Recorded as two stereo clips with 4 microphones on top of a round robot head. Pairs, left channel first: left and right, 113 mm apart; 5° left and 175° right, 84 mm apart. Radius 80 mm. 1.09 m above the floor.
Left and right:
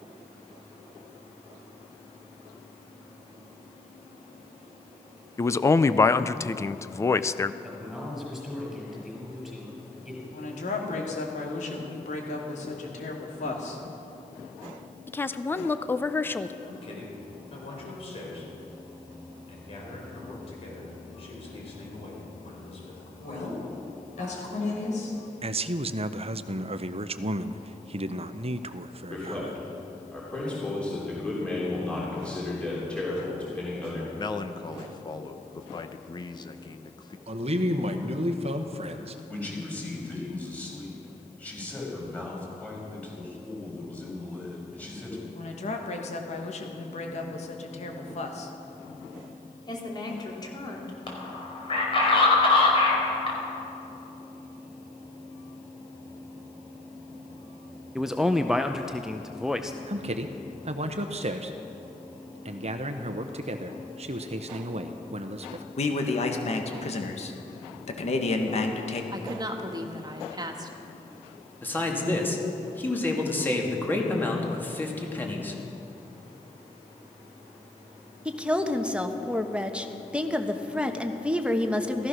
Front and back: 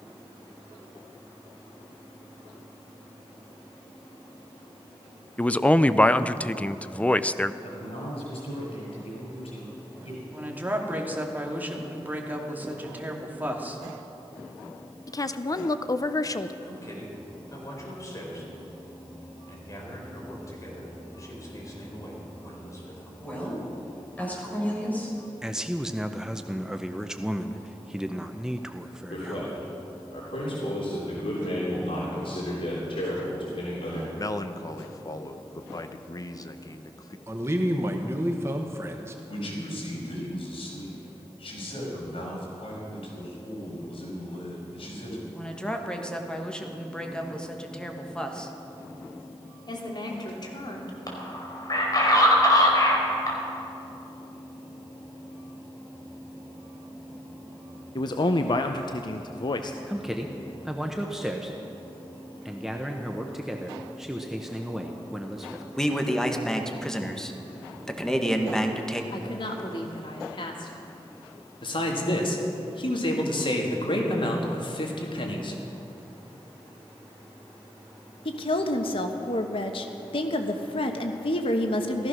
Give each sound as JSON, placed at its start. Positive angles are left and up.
{"t": 5.4, "sound": "a man speaking", "azimuth_deg": 60, "distance_m": 0.5}
{"t": 7.6, "sound": "a man speaking", "azimuth_deg": 0, "distance_m": 6.5}
{"t": 10.3, "sound": "a woman speaking", "azimuth_deg": 115, "distance_m": 2.5}
{"t": 15.1, "sound": "a woman speaking", "azimuth_deg": 25, "distance_m": 0.6}
{"t": 16.6, "sound": "a man speaking", "azimuth_deg": 55, "distance_m": 5.0}
{"t": 23.2, "sound": "a woman speaking", "azimuth_deg": 75, "distance_m": 5.5}
{"t": 25.4, "sound": "a man speaking", "azimuth_deg": -95, "distance_m": 0.6}
{"t": 29.1, "sound": "a man speaking", "azimuth_deg": 10, "distance_m": 3.5}
{"t": 34.1, "sound": "a man speaking", "azimuth_deg": 45, "distance_m": 1.1}
{"t": 37.3, "sound": "a man speaking", "azimuth_deg": -115, "distance_m": 1.1}
{"t": 39.3, "sound": "a man speaking", "azimuth_deg": 10, "distance_m": 5.5}
{"t": 45.3, "sound": "a woman speaking", "azimuth_deg": 85, "distance_m": 1.6}
{"t": 49.7, "sound": "a woman speaking", "azimuth_deg": 35, "distance_m": 3.0}
{"t": 51.1, "sound": "a man speaking", "azimuth_deg": 50, "distance_m": 5.0}
{"t": 58.0, "sound": "a man speaking", "azimuth_deg": -5, "distance_m": 0.6}
{"t": 59.9, "sound": "a man speaking", "azimuth_deg": -90, "distance_m": 0.8}
{"t": 65.8, "sound": "a man speaking", "azimuth_deg": 90, "distance_m": 1.6}
{"t": 69.1, "sound": "a woman speaking", "azimuth_deg": -35, "distance_m": 1.7}
{"t": 71.6, "sound": "a man speaking", "azimuth_deg": 20, "distance_m": 2.5}
{"t": 78.2, "sound": "a woman speaking", "azimuth_deg": -10, "distance_m": 1.2}